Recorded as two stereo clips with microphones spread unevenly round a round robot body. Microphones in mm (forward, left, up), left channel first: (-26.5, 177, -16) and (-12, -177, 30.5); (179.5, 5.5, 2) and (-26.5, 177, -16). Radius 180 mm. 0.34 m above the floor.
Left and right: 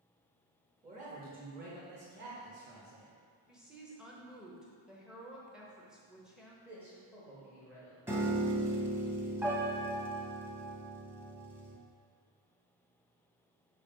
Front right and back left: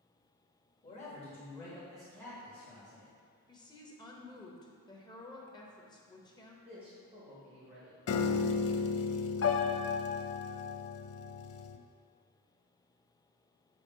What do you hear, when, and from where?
0.8 s a man speaking: 30° right, 1.6 m; by 3.1 s 140° right, 1.9 m
3.5 s a woman speaking: 15° left, 0.8 m
6.7 s a man speaking: straight behind, 1.5 m
8.1 s a piano: 5° right, 0.5 m